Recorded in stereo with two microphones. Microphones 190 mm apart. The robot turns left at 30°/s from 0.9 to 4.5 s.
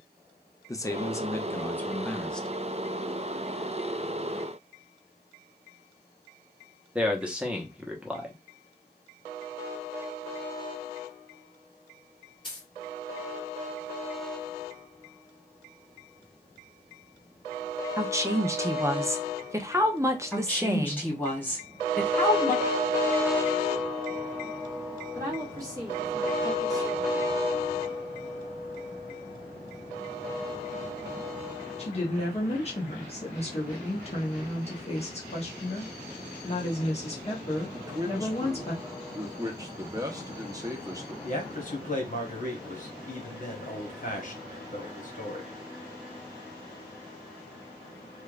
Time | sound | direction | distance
0.7 | a man speaking | 20° left (ahead or behind) | 0.5 m
7.0 | a man speaking | 5° right (ahead or behind) | 0.9 m
12.4 | a dropped coin | 30° left (ahead or behind) | 1.5 m
18.0 | a woman speaking | 15° right (ahead or behind) | 0.5 m
20.3 | a woman speaking | 10° left (ahead or behind) | 1.6 m
25.1 | a woman speaking | 20° right (ahead or behind) | 1.1 m
31.8 | a woman speaking | 35° left (ahead or behind) | 1.1 m
37.7 | a man speaking | 20° right (ahead or behind) | 0.8 m
41.2 | a man speaking | 50° left (ahead or behind) | 1.3 m